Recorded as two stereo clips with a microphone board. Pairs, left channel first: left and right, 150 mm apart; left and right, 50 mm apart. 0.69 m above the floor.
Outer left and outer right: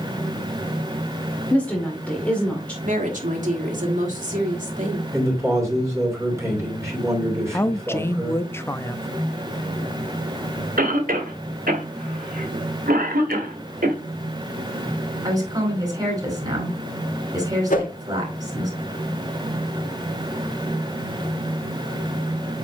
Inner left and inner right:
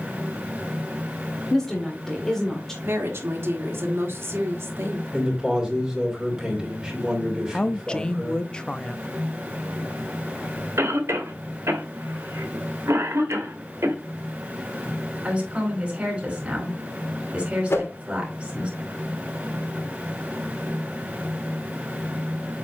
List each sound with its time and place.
1.5 s a woman speaking: 10° left (ahead or behind), 1.7 m
2.8 s a woman speaking: 60° right (ahead or behind), 1.6 m
5.1 s a man speaking: 20° right (ahead or behind), 3 m
7.5 s a woman speaking: 15° left (ahead or behind), 0.5 m
10.8 s a cough: 75° right (ahead or behind), 1.9 m
15.2 s a woman speaking: 25° right (ahead or behind), 4.5 m
17.7 s a whoosh: 60° left (ahead or behind), 1.2 m